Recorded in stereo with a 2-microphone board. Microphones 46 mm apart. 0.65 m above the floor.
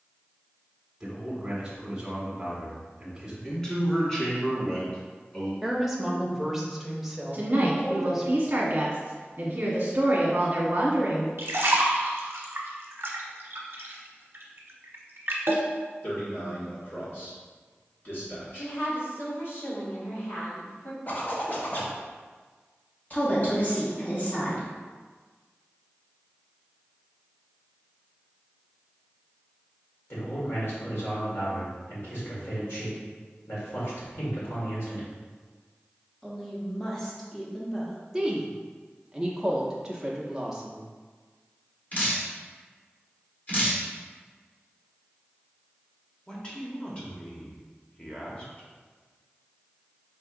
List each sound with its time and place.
1.0 s a man speaking: 10° right (ahead or behind), 1.3 m
3.4 s a man speaking: 15° left (ahead or behind), 1.7 m
5.6 s a woman speaking: 5° right (ahead or behind), 0.7 m
7.3 s a woman speaking: 45° right (ahead or behind), 1.2 m
11.4 s a splash: 60° right (ahead or behind), 0.9 m
16.0 s a man speaking: 55° left (ahead or behind), 2.0 m
18.6 s a woman speaking: 55° left (ahead or behind), 1.4 m
21.1 s a zipper: 45° left (ahead or behind), 0.8 m
23.1 s a woman speaking: 40° left (ahead or behind), 1.1 m
30.1 s a man speaking: 65° left (ahead or behind), 1.8 m
36.2 s a woman speaking: 5° left (ahead or behind), 0.9 m
38.1 s a woman speaking: 15° right (ahead or behind), 0.6 m
41.9 s dripping: 40° left (ahead or behind), 1.5 m
46.3 s a man speaking: 25° left (ahead or behind), 1.1 m